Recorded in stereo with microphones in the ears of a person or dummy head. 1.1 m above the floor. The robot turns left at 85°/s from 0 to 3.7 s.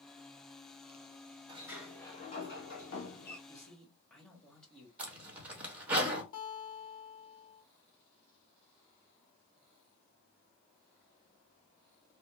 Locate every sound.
1.5 s a sliding door: 145° right, 1.1 m; by 3.4 s 55° left, 1.1 m
3.5 s a man speaking: 25° left (ahead or behind), 1.5 m; by 4.9 s 10° left (ahead or behind), 1.5 m
5.0 s a zipper: 5° right (ahead or behind), 1.1 m
6.3 s a guitar: 30° left (ahead or behind), 2.5 m